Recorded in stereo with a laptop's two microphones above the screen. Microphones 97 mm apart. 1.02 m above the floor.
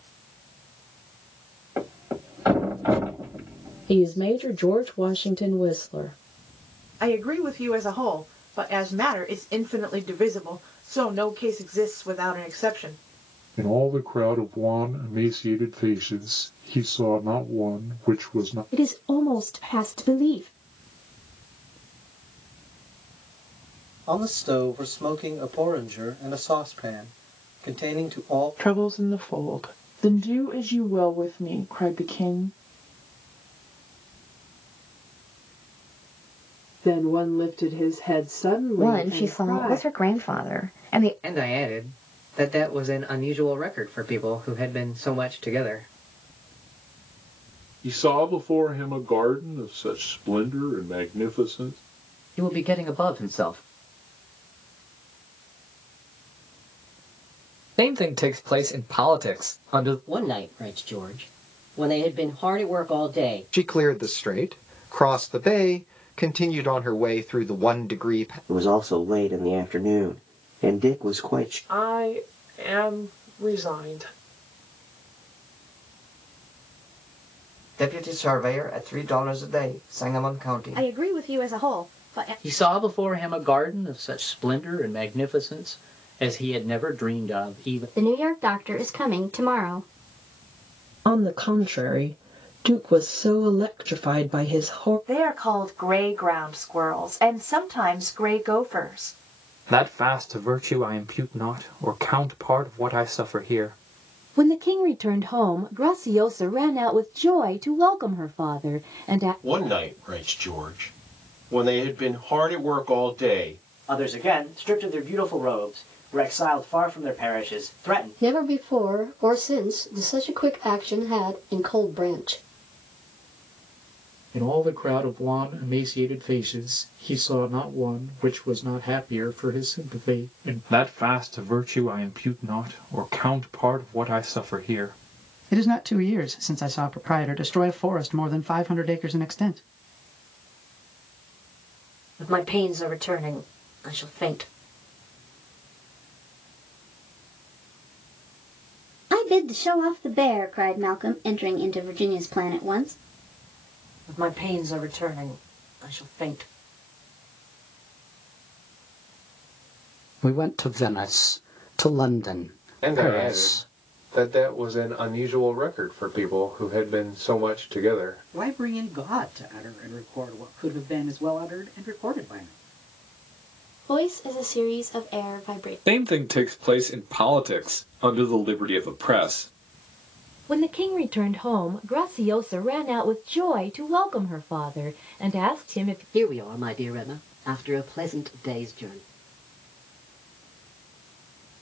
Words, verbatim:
He is Major George Washington Whistler. I agree with you as a whole, but as matter is infinitely divisible, so no case exists without an exception. In all the crowd of wan, emaciated faces, he saw not one which was not. It is almost past belief. On the stove were smoking a porringer and a saucepan, containing to all troubles in the fold. Then do as you will with me, cried the king. Then one lifted his head suddenly. One she saw cried. was her grandfather, and the and I added that that was an unusual record for people who had been so much together. He saw before him a garden of such splendor and magnificence. He will be getting above himself. Same thing takes place in politics. Under one night, writes George, when they had been hard at work all day, she cleared the strait, crossed the bay, continued on her way through the one degree. It was also late in the afternoon, and Dick was quite sh- I am resigned. Deputy surveyor at three dollars a day, Sangamon County. I agree with you as a whole, but he saw before him a garden of such splendor and magnificence as he had never dreamed of even. The New York doctor is coming tomorrow. On the contrary, Duke was so electrified by his horror. They are called gray ground squirrels, and sometimes gray gophers. That fast to virtue I impute not, or count part of what I suffer here. When the king returned home, Graciosa ran out with joy to welcome her father, and at one night, writes George, when they had been hard at work all day, others again, stripped of their beautiful robes, were exiled far from their parishes, threatened. Never before or since did such a quick action had in Cold Branch. In all the crowd of wan, emaciated faces, he saw not one which was not happier for his sympathy. In that fast to virtue I impute not, or count part of what I suffer here. It is not two years since I saw a proprietor destroy a forest more than five hundred acres in extent. If my pains are returning, I shall faint. I bid to show off the bear, cried Malcolm, entering into Virginia's plan at once. If my pains are returning, I shall faint. We went to Venice, to London, and Paris. I added that that was an unusual record for people who had been so much together. Why bring in God to utter and record what could have been as well uttered and recorded by him? Voice is a series of air vibrations. Same thing takes place in politics, under the liberty of the press. When the king returned home, Graciosa ran out with joy to welcome her father, and asked him if... Here we are, my dear Emma, after a pleasant day's journey.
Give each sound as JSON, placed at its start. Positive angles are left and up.
{"t": 1.8, "sound": "a thud", "side_deg": -30, "distance_m": 1.4}
{"t": 3.9, "sound": "a woman speaking", "side_deg": 60, "distance_m": 0.9}
{"t": 7.0, "sound": "a woman speaking", "side_deg": -35, "distance_m": 1.4}
{"t": 13.6, "sound": "a man speaking", "side_deg": -45, "distance_m": 0.7}
{"t": 18.7, "sound": "a woman speaking", "side_deg": 65, "distance_m": 0.6}
{"t": 24.1, "sound": "a man speaking", "side_deg": -55, "distance_m": 1.4}
{"t": 28.6, "sound": "a woman speaking", "side_deg": 15, "distance_m": 0.6}
{"t": 30.0, "sound": "a woman speaking", "side_deg": 30, "distance_m": 0.8}
{"t": 36.9, "sound": "a woman speaking", "side_deg": 30, "distance_m": 1.4}
{"t": 38.8, "sound": "a woman speaking", "side_deg": 25, "distance_m": 0.7}
{"t": 41.2, "sound": "a man speaking", "side_deg": -15, "distance_m": 1.5}
{"t": 47.8, "sound": "a man speaking", "side_deg": -50, "distance_m": 1.2}
{"t": 52.4, "sound": "a man speaking", "side_deg": 15, "distance_m": 0.7}
{"t": 57.8, "sound": "a man speaking", "side_deg": -45, "distance_m": 0.5}
{"t": 60.1, "sound": "a man speaking", "side_deg": -15, "distance_m": 1.3}
{"t": 63.5, "sound": "a man speaking", "side_deg": 15, "distance_m": 0.6}
{"t": 68.5, "sound": "a man speaking", "side_deg": -45, "distance_m": 1.1}
{"t": 71.7, "sound": "a woman speaking", "side_deg": -30, "distance_m": 1.6}
{"t": 77.8, "sound": "a man speaking", "side_deg": -5, "distance_m": 1.6}
{"t": 80.8, "sound": "a woman speaking", "side_deg": -50, "distance_m": 1.1}
{"t": 82.4, "sound": "a man speaking", "side_deg": -5, "distance_m": 0.8}
{"t": 88.0, "sound": "a woman speaking", "side_deg": -20, "distance_m": 0.9}
{"t": 91.0, "sound": "a woman speaking", "side_deg": -55, "distance_m": 0.6}
{"t": 95.1, "sound": "a woman speaking", "side_deg": -45, "distance_m": 1.6}
{"t": 99.7, "sound": "a man speaking", "side_deg": -35, "distance_m": 0.7}
{"t": 104.4, "sound": "a woman speaking", "side_deg": -35, "distance_m": 0.6}
{"t": 109.4, "sound": "a man speaking", "side_deg": -40, "distance_m": 1.7}
{"t": 113.9, "sound": "a man speaking", "side_deg": 15, "distance_m": 1.8}
{"t": 118.2, "sound": "a woman speaking", "side_deg": -50, "distance_m": 1.8}
{"t": 124.3, "sound": "a man speaking", "side_deg": -45, "distance_m": 1.4}
{"t": 130.7, "sound": "a man speaking", "side_deg": -40, "distance_m": 0.7}
{"t": 135.5, "sound": "a man speaking", "side_deg": 0, "distance_m": 0.9}
{"t": 142.2, "sound": "a woman speaking", "side_deg": 10, "distance_m": 1.5}
{"t": 149.1, "sound": "a woman speaking", "side_deg": -70, "distance_m": 0.9}
{"t": 154.1, "sound": "a woman speaking", "side_deg": -45, "distance_m": 1.9}
{"t": 160.2, "sound": "a man speaking", "side_deg": 35, "distance_m": 0.5}
{"t": 162.8, "sound": "a man speaking", "side_deg": -65, "distance_m": 1.3}
{"t": 168.3, "sound": "a man speaking", "side_deg": -45, "distance_m": 2.0}
{"t": 173.9, "sound": "a woman speaking", "side_deg": 65, "distance_m": 0.9}
{"t": 175.9, "sound": "a man speaking", "side_deg": -75, "distance_m": 0.9}
{"t": 180.5, "sound": "a woman speaking", "side_deg": -15, "distance_m": 0.9}
{"t": 186.1, "sound": "a man speaking", "side_deg": -30, "distance_m": 1.4}